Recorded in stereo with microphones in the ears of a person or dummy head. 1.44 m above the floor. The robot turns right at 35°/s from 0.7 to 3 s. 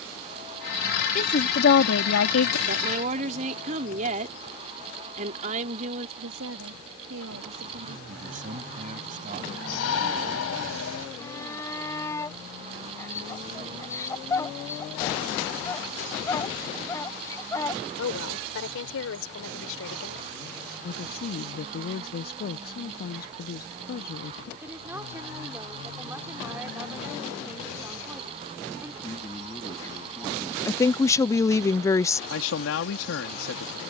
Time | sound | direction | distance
1.1 | a woman speaking | 45° left | ?
2.7 | a woman speaking | 50° right (ahead or behind) | ?
6.2 | a woman speaking | 75° right (ahead or behind) | ?
8.1 | a man speaking | 45° right (ahead or behind) | ?
9.7 | a shout | 85° left | ?
11.2 | a shout | 20° left (ahead or behind) | ?
18.0 | a woman speaking | 75° left (ahead or behind) | ?
20.8 | a woman speaking | 45° left (ahead or behind) | ?
24.6 | a woman speaking | 15° right (ahead or behind) | ?
29.0 | a man speaking | 20° left (ahead or behind) | ?
30.6 | a woman speaking | 15° left (ahead or behind) | ?
32.3 | a man speaking | 80° left | ?